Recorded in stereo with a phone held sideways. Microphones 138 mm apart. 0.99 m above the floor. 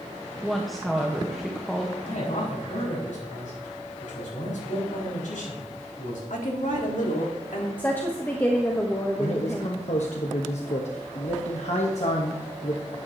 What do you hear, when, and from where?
0.4 s a woman speaking: centre (ahead or behind), 1.2 m
2.0 s a man speaking: 75° left (ahead or behind), 5.5 m
6.3 s a woman speaking: 75° left (ahead or behind), 2 m
7.8 s a woman speaking: 15° left (ahead or behind), 1.1 m
9.2 s a man speaking: 60° left (ahead or behind), 1.2 m